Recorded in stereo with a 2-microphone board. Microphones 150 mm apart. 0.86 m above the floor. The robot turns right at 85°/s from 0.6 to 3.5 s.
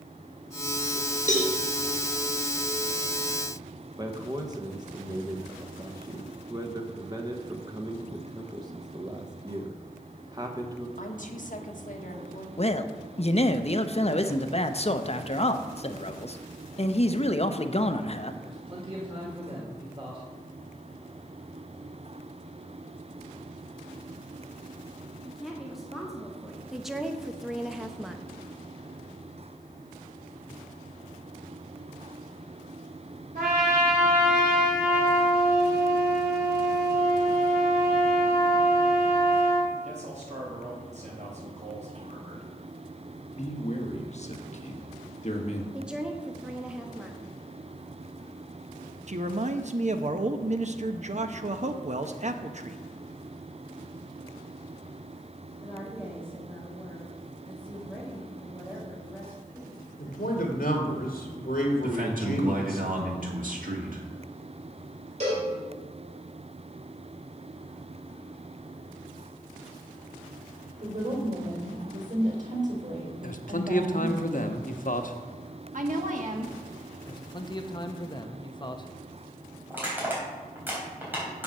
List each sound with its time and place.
1.3 s a cowbell: 55° left (ahead or behind), 3.5 m; by 1.5 s 75° left (ahead or behind), 3.5 m
4.0 s a man speaking: 25° right (ahead or behind), 1.0 m
11.0 s a woman speaking: 60° left (ahead or behind), 1.2 m
12.6 s a man speaking: 45° left (ahead or behind), 0.6 m
18.4 s a man speaking: 35° right (ahead or behind), 1.7 m
25.2 s a woman speaking: centre (ahead or behind), 1.3 m
26.7 s a woman speaking: centre (ahead or behind), 0.9 m
33.4 s a trumpet: 70° right (ahead or behind), 4.5 m
39.8 s a man speaking: 50° right (ahead or behind), 3.5 m
43.4 s a man speaking: 50° left (ahead or behind), 1.3 m
45.7 s a woman speaking: 5° right (ahead or behind), 1.1 m
49.1 s a man speaking: 50° right (ahead or behind), 0.7 m
55.6 s a woman speaking: 15° right (ahead or behind), 4.5 m
60.0 s a man speaking: 75° left (ahead or behind), 2.5 m
61.8 s a man speaking: 65° right (ahead or behind), 2 m
65.2 s a cowbell: 50° right (ahead or behind), 4 m
70.8 s a woman speaking: 55° right (ahead or behind), 3.5 m
73.2 s a man speaking: 60° left (ahead or behind), 0.9 m
75.7 s a woman speaking: 60° right (ahead or behind), 1.3 m
77.1 s a man speaking: 30° left (ahead or behind), 0.8 m
79.7 s crushing: 10° right (ahead or behind), 4 m